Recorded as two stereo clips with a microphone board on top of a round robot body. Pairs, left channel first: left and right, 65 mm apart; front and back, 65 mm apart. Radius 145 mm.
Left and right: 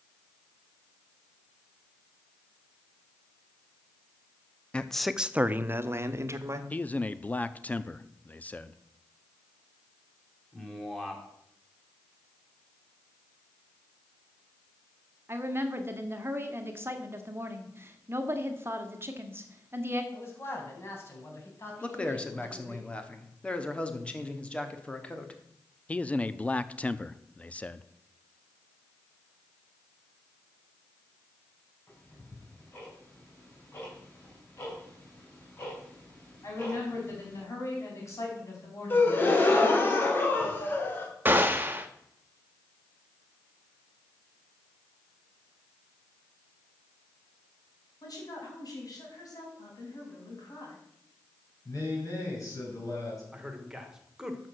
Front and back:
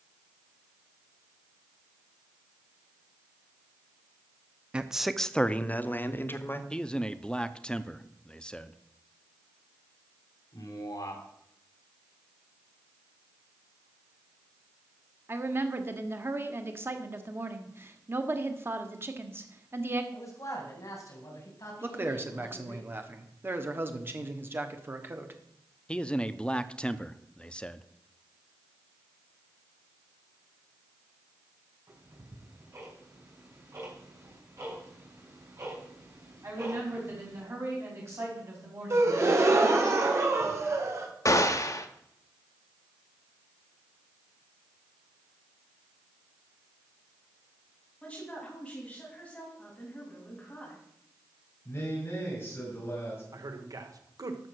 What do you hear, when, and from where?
4.7 s a man speaking: 135° left, 0.7 m; by 6.6 s 50° right, 1.5 m
6.7 s a man speaking: 60° left, 0.8 m
10.5 s a man speaking: 10° left, 3.5 m
15.3 s a woman speaking: 135° right, 1.6 m
20.1 s a man speaking: 40° left, 3.5 m
21.8 s a man speaking: 155° left, 1.4 m
25.9 s a man speaking: 55° left, 0.7 m
31.9 s ticking: 145° left, 4.5 m
36.4 s a woman speaking: 135° left, 5 m
38.9 s a gasp: 145° left, 2 m
41.2 s a gunshot: 30° right, 1.2 m
48.0 s a woman speaking: 75° left, 5 m
51.6 s a man speaking: 60° left, 6.5 m
53.3 s a man speaking: 170° right, 1.7 m